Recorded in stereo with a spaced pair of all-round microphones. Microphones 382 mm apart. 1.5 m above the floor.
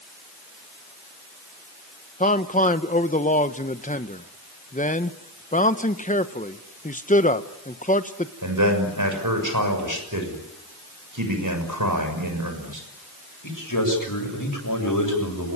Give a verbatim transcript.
Tom climbed over the logs in the tender. Then, balancing carefully, he stood up and clutched the... And then, at her childish pity, he began crying in earnest. Each gesture and each one you listen to the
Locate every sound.
2.2 s a man speaking: 20° left (ahead or behind), 1.1 m
8.4 s a man speaking: 50° right (ahead or behind), 6 m
13.4 s a man speaking: 55° left (ahead or behind), 7 m